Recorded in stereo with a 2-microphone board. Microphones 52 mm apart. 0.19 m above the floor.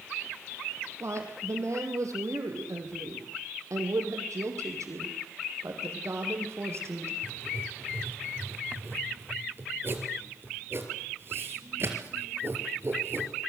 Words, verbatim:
But the man was weary of you, and would have jilted you, but the goblin forced him to.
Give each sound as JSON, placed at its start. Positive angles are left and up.
{"t": 1.0, "sound": "a woman speaking", "side_deg": -65, "distance_m": 6.0}
{"t": 7.2, "sound": "writing", "side_deg": -45, "distance_m": 3.5}